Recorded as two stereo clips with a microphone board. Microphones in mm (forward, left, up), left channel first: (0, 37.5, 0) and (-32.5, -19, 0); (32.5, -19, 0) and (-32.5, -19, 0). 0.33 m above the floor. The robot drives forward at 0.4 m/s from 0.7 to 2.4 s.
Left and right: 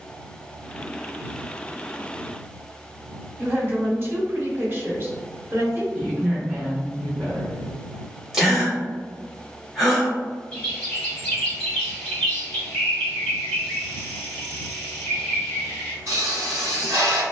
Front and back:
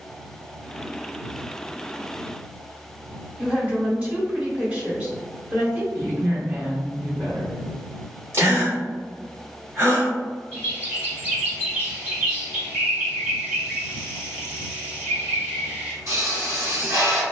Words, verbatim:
You have drawn two pretty pictures, but I think the ignorant man knew better.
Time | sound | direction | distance
3.4 | a woman speaking | 140° right | 0.9 m
5.9 | a woman speaking | 175° right | 1.2 m
8.3 | a gasp | 165° left | 1.1 m
10.5 | a bird | 135° left | 1.2 m
16.1 | a pop | 150° right | 2.0 m